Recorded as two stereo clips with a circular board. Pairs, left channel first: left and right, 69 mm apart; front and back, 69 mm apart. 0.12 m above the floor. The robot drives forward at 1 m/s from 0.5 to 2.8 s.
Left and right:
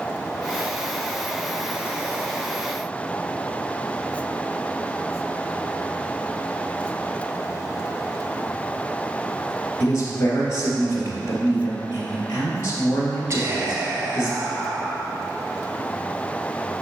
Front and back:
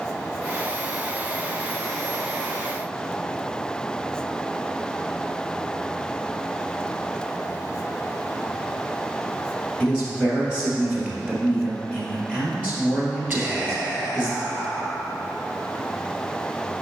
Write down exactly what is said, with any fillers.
It is very significant that neither in and out nor dead is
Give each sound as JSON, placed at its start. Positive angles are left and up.
{"t": 9.8, "sound": "a man speaking", "azimuth_deg": 120, "distance_m": 1.9}
{"t": 13.3, "sound": "whispering", "azimuth_deg": -135, "distance_m": 2.0}